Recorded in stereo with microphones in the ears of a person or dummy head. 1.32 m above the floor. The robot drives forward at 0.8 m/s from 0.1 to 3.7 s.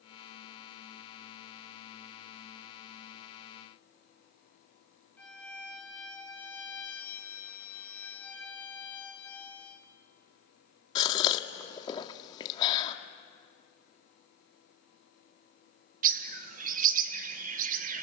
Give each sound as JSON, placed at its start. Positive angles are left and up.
{"t": 5.2, "sound": "a violin", "side_deg": 15, "distance_m": 2.0}
{"t": 10.9, "sound": "a gasp", "side_deg": 25, "distance_m": 1.2}
{"t": 16.0, "sound": "a bird", "side_deg": -50, "distance_m": 1.1}